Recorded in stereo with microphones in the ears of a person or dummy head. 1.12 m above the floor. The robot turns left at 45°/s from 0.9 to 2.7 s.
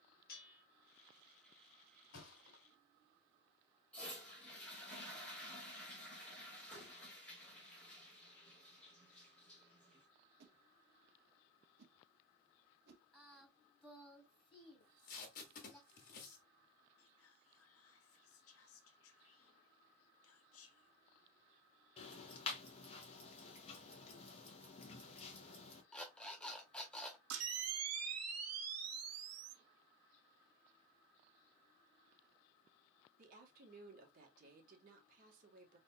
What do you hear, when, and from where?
0.3 s a bell: 50° left (ahead or behind), 2.5 m
2.1 s a thud: 65° left (ahead or behind), 2 m; by 2.6 s 70° left (ahead or behind), 2 m
3.9 s a toilet flushing: 10° left (ahead or behind), 1.8 m
10.4 s a whoosh: 60° right (ahead or behind), 1.0 m
13.1 s singing: 5° left (ahead or behind), 3 m
14.8 s tape being pulled: 55° left (ahead or behind), 1.9 m
17.0 s whispering: 70° left (ahead or behind), 1.1 m
22.0 s ticking: 35° left (ahead or behind), 1.4 m
25.9 s an alarm clock: 10° left (ahead or behind), 0.8 m
27.3 s a camera shutter: 85° right, 0.9 m
33.2 s a woman speaking: 50° right (ahead or behind), 2.0 m